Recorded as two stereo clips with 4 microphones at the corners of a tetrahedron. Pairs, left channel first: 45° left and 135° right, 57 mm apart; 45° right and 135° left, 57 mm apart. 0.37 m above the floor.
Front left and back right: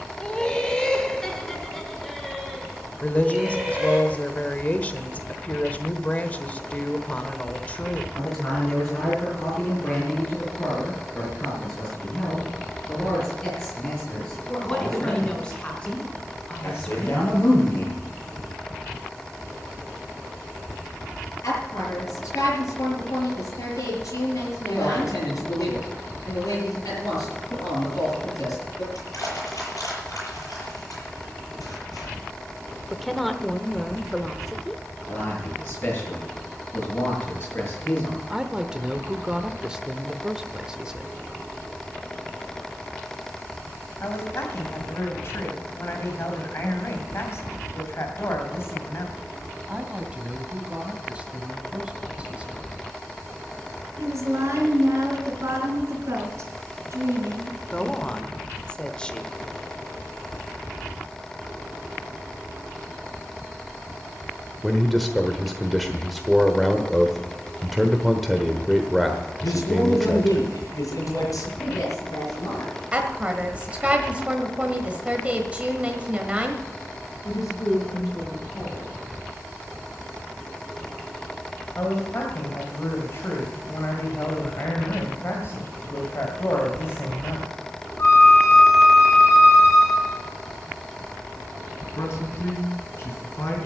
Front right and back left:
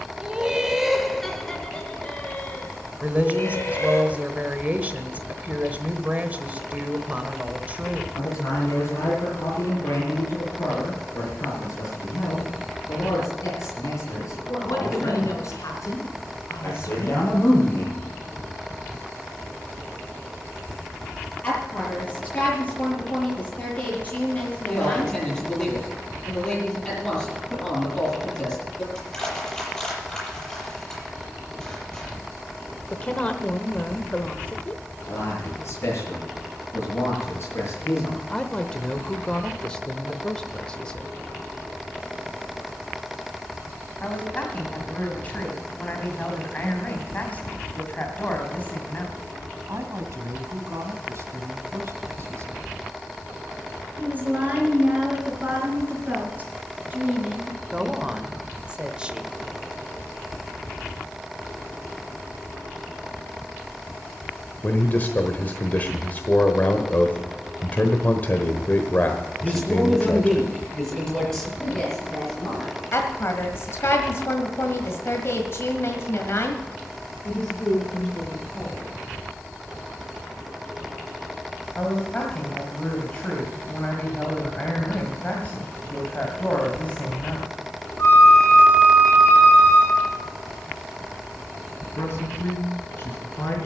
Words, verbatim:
Religious well, their variations appear as new branches do upon an old tree. By the time those hyper coffee and brandy into the parlor, where the conference was to be held, the Lord's ex-masters... What, what do you knows, Captain? I stood down a moonbeam. F. Carter, subscribed and sworn before me this third day of June, nineteen oh nine. We all pretended to believe it, and the ladies at once put on the false pretense. But, but cannot one learn philosophy? Calliope, especially, was wont to express his own. I'd like to know who got up this thing in the first place, he said. I was backing at the root of the tree when I beheld an iron ring fastened to a trapdoor of the same metal. I'd like to know who got up this thing in the first place, he said. He was lying now at the bottom of the boat, dreaming. Go on, said she. When he discovered his condition, he swore a round oath and turned upon Teddy in great wrath. His rule is ungainly, his intellect's yes, that's mine. F. Carter, subscribed and sworn before me this third day of June, nineteen oh nine. It is good into the whole. I was backing at the root of a tree when I beheld an iron ring fastened to a trapdoor of the same metal. Presently, she supplied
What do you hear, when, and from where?
0.2 s laughter: 95° left, 1.5 m; by 4.0 s 50° right, 2 m
3.0 s a woman speaking: 90° left, 1.0 m
8.2 s a man speaking: 10° right, 5.5 m
14.6 s a woman speaking: 25° right, 4.5 m
16.6 s a man speaking: straight ahead, 7.5 m
21.4 s a woman speaking: 15° left, 7.5 m
24.7 s a man speaking: 35° left, 8.5 m
28.9 s crushing: 30° left, 8.5 m
32.9 s a woman speaking: 35° right, 1.1 m
35.1 s a man speaking: straight ahead, 7.5 m
38.3 s a woman speaking: 85° right, 0.8 m
44.0 s a man speaking: 15° left, 3 m
49.7 s a woman speaking: 160° left, 2 m
54.0 s a woman speaking: 170° right, 4 m
57.7 s a woman speaking: 95° left, 0.9 m
64.6 s a man speaking: 45° right, 1.2 m
69.4 s a man speaking: 35° left, 6 m
71.6 s a woman speaking: 35° left, 6 m
72.9 s a woman speaking: 70° right, 1.5 m
77.2 s a woman speaking: 35° left, 8.5 m
81.7 s a man speaking: 15° left, 2 m
88.0 s a flute: 5° left, 6 m
91.9 s a man speaking: 5° left, 4 m